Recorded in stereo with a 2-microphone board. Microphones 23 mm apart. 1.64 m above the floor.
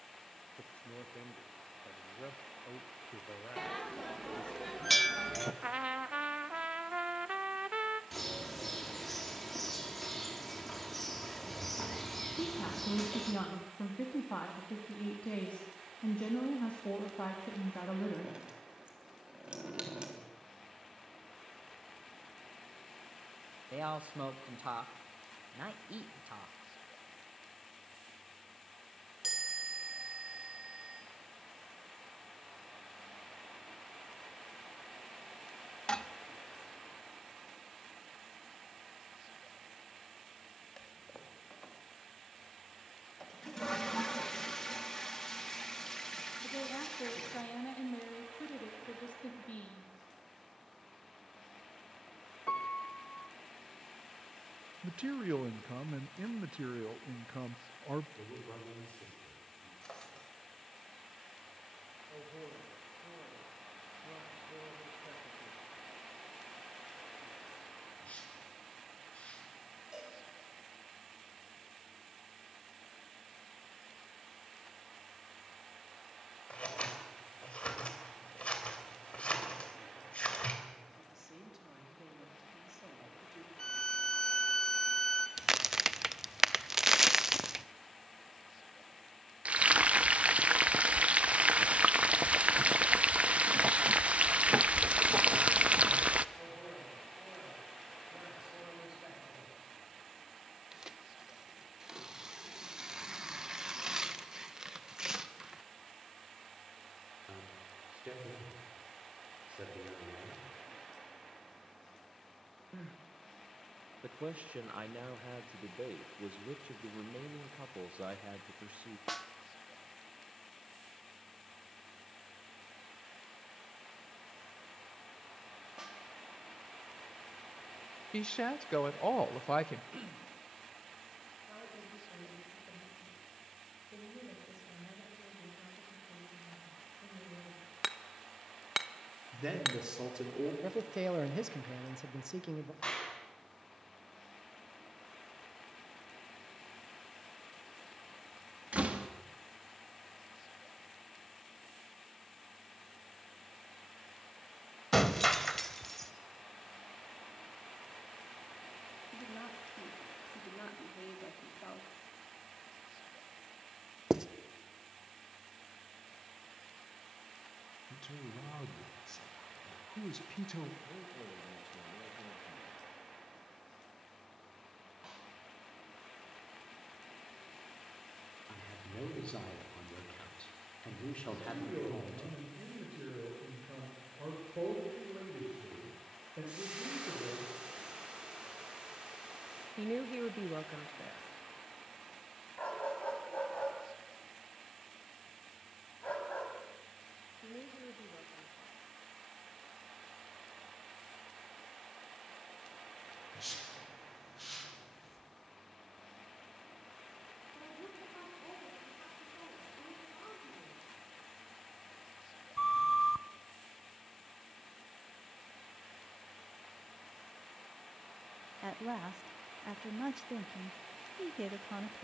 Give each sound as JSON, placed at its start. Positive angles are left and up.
{"t": 0.6, "sound": "a man speaking", "side_deg": 65, "distance_m": 1.1}
{"t": 3.6, "sound": "a bell", "side_deg": 5, "distance_m": 1.0}
{"t": 5.6, "sound": "a trumpet", "side_deg": -50, "distance_m": 0.7}
{"t": 8.1, "sound": "a bird", "side_deg": 5, "distance_m": 4.5}
{"t": 12.3, "sound": "a woman speaking", "side_deg": 75, "distance_m": 2.5}
{"t": 18.2, "sound": "dripping", "side_deg": -40, "distance_m": 3.5}
{"t": 23.7, "sound": "a man speaking", "side_deg": -75, "distance_m": 1.4}
{"t": 29.2, "sound": "a chime", "side_deg": -20, "distance_m": 3.5}
{"t": 35.9, "sound": "dishes clattering", "side_deg": 35, "distance_m": 0.9}
{"t": 40.8, "sound": "a toilet flushing", "side_deg": 20, "distance_m": 2.5}
{"t": 46.4, "sound": "a woman speaking", "side_deg": 80, "distance_m": 3.0}
{"t": 52.5, "sound": "a piano", "side_deg": 80, "distance_m": 2.0}
{"t": 54.8, "sound": "a man speaking", "side_deg": -45, "distance_m": 0.6}
{"t": 58.2, "sound": "a man speaking", "side_deg": 85, "distance_m": 5.0}
{"t": 59.8, "sound": "a drawer", "side_deg": 30, "distance_m": 2.5}
{"t": 62.1, "sound": "a man speaking", "side_deg": -60, "distance_m": 2.5}
{"t": 68.0, "sound": "a whoosh", "side_deg": 65, "distance_m": 4.5}
{"t": 69.9, "sound": "a cowbell", "side_deg": -30, "distance_m": 9.5}
{"t": 76.5, "sound": "scissors", "side_deg": 60, "distance_m": 3.5}
{"t": 81.0, "sound": "a woman speaking", "side_deg": -20, "distance_m": 4.0}
{"t": 83.6, "sound": "a violin", "side_deg": 35, "distance_m": 1.9}
{"t": 85.4, "sound": "a crack", "side_deg": -15, "distance_m": 0.6}
{"t": 89.5, "sound": "frying", "side_deg": -60, "distance_m": 0.5}
{"t": 96.3, "sound": "a man speaking", "side_deg": -30, "distance_m": 9.0}
{"t": 100.7, "sound": "tearing paper", "side_deg": -25, "distance_m": 1.2}
{"t": 107.3, "sound": "a man speaking", "side_deg": -60, "distance_m": 5.0}
{"t": 112.7, "sound": "crying", "side_deg": 15, "distance_m": 1.4}
{"t": 114.0, "sound": "a man speaking", "side_deg": -70, "distance_m": 1.0}
{"t": 119.1, "sound": "a snare drum", "side_deg": 5, "distance_m": 0.9}
{"t": 125.8, "sound": "a snare drum", "side_deg": -25, "distance_m": 4.5}
{"t": 128.1, "sound": "a woman speaking", "side_deg": 35, "distance_m": 0.7}
{"t": 129.9, "sound": "throat clearing", "side_deg": -40, "distance_m": 1.2}
{"t": 131.5, "sound": "a woman speaking", "side_deg": -20, "distance_m": 7.5}
{"t": 137.8, "sound": "hammering", "side_deg": -5, "distance_m": 1.1}
{"t": 139.3, "sound": "a man speaking", "side_deg": -30, "distance_m": 3.5}
{"t": 140.6, "sound": "a man speaking", "side_deg": -25, "distance_m": 1.3}
{"t": 142.8, "sound": "a clap", "side_deg": 45, "distance_m": 9.5}
{"t": 148.7, "sound": "a door slam", "side_deg": -65, "distance_m": 1.9}
{"t": 154.9, "sound": "breaking glass", "side_deg": 10, "distance_m": 1.5}
{"t": 159.1, "sound": "a woman speaking", "side_deg": 70, "distance_m": 2.5}
{"t": 164.1, "sound": "writing", "side_deg": -25, "distance_m": 0.7}
{"t": 167.9, "sound": "a man speaking", "side_deg": 20, "distance_m": 2.0}
{"t": 170.8, "sound": "a man speaking", "side_deg": -5, "distance_m": 2.5}
{"t": 175.0, "sound": "a snare drum", "side_deg": -25, "distance_m": 5.5}
{"t": 178.5, "sound": "a man speaking", "side_deg": 50, "distance_m": 3.5}
{"t": 181.3, "sound": "a man speaking", "side_deg": -80, "distance_m": 6.0}
{"t": 186.5, "sound": "frying", "side_deg": -55, "distance_m": 6.0}
{"t": 189.8, "sound": "a woman speaking", "side_deg": -10, "distance_m": 1.0}
{"t": 192.6, "sound": "a dog barking", "side_deg": 75, "distance_m": 5.5}
{"t": 197.4, "sound": "a woman speaking", "side_deg": 35, "distance_m": 3.0}
{"t": 203.3, "sound": "a whoosh", "side_deg": 0, "distance_m": 9.0}
{"t": 207.6, "sound": "a woman speaking", "side_deg": 60, "distance_m": 5.0}
{"t": 212.6, "sound": "a flute", "side_deg": 15, "distance_m": 0.6}
{"t": 218.6, "sound": "a woman speaking", "side_deg": -20, "distance_m": 0.6}